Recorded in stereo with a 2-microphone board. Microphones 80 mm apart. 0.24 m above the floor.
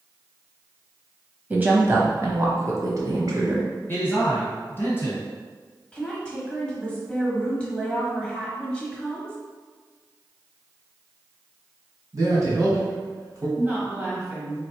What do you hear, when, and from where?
1.5 s a woman speaking: 20° right (ahead or behind), 1.0 m; by 3.7 s 50° right (ahead or behind), 1.8 m
3.9 s a man speaking: 25° left (ahead or behind), 1.7 m
5.9 s a woman speaking: 15° left (ahead or behind), 1.0 m
12.1 s a man speaking: 45° right (ahead or behind), 1.9 m
13.6 s a woman speaking: 25° right (ahead or behind), 1.5 m